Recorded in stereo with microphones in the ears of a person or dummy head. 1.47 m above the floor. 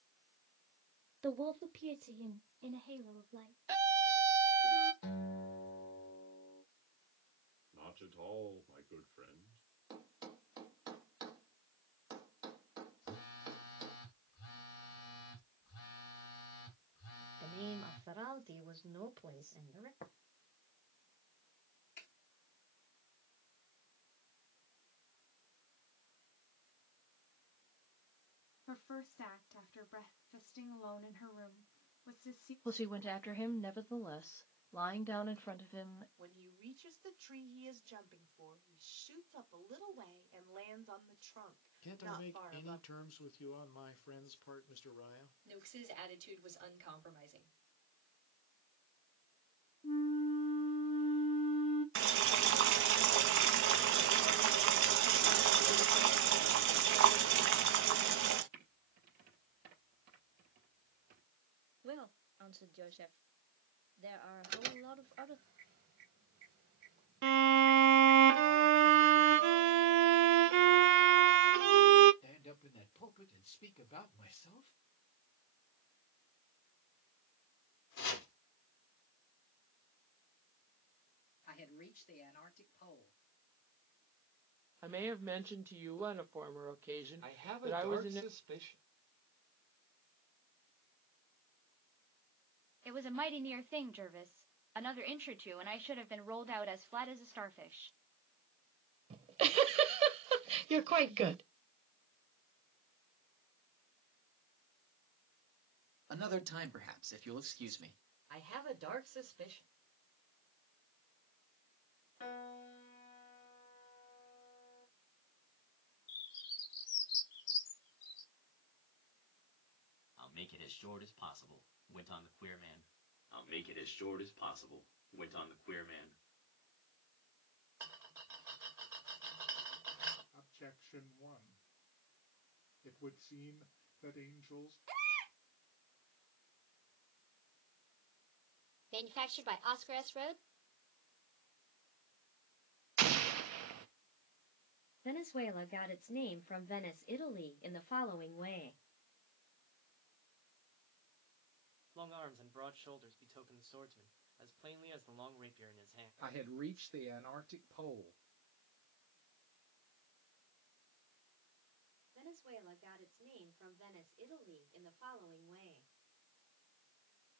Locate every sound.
1.2 s a woman speaking: 5° right (ahead or behind), 0.6 m; by 3.6 s 70° right (ahead or behind), 2.5 m
3.7 s a scream: 20° right (ahead or behind), 0.6 m
5.0 s a guitar: 60° left (ahead or behind), 1.4 m
7.7 s a man speaking: 80° right, 3 m
9.9 s a thud: 20° right (ahead or behind), 0.9 m
13.1 s a phone buzzing: 60° left (ahead or behind), 2.5 m
17.4 s a woman speaking: 25° right (ahead or behind), 1.2 m
20.0 s tapping: 30° left (ahead or behind), 1.0 m
22.0 s a finger snap: 45° left (ahead or behind), 1.9 m
28.7 s a woman speaking: 65° left (ahead or behind), 0.8 m
32.6 s a woman speaking: 10° left (ahead or behind), 0.9 m
36.2 s a woman speaking: 70° right (ahead or behind), 2.5 m
41.8 s a man speaking: 75° left (ahead or behind), 0.8 m
45.5 s a woman speaking: 70° right (ahead or behind), 3 m
49.8 s a flute: 25° left (ahead or behind), 1.3 m
52.0 s boiling: 65° right (ahead or behind), 0.8 m
58.5 s typing on a keyboard: 55° right (ahead or behind), 3 m
61.8 s a woman speaking: 70° right (ahead or behind), 0.8 m
64.4 s an alarm: 55° right (ahead or behind), 1.7 m
67.2 s a violin: 65° right (ahead or behind), 0.5 m
72.2 s a man speaking: 30° left (ahead or behind), 1.5 m
78.0 s chopping: 55° left (ahead or behind), 1.9 m
81.5 s a man speaking: 40° left (ahead or behind), 1.5 m
84.8 s a woman speaking: 15° right (ahead or behind), 0.8 m
87.2 s a man speaking: 65° right (ahead or behind), 1.7 m
92.8 s a woman speaking: 10° right (ahead or behind), 0.9 m
99.1 s a giggle: 35° right (ahead or behind), 0.9 m
106.1 s a man speaking: 80° right, 1.3 m
108.3 s a man speaking: 75° right (ahead or behind), 1.8 m
112.2 s a piano: 30° left (ahead or behind), 0.9 m
116.1 s a bird: 65° left (ahead or behind), 2 m
120.2 s a man speaking: 85° left, 1.5 m
123.3 s a man speaking: 50° left (ahead or behind), 1.9 m
127.8 s a rattle: 15° right (ahead or behind), 1.3 m
130.3 s a man speaking: 45° left (ahead or behind), 2.0 m
134.9 s a baby crying: 60° right (ahead or behind), 1.0 m
138.9 s a woman speaking: 35° right (ahead or behind), 0.8 m
143.0 s an explosion: 80° right, 0.6 m
145.1 s a woman speaking: 40° left (ahead or behind), 1.0 m
151.9 s a man speaking: 25° right (ahead or behind), 1.0 m
156.2 s a man speaking: 70° right (ahead or behind), 0.8 m
162.2 s a woman speaking: 80° right, 3 m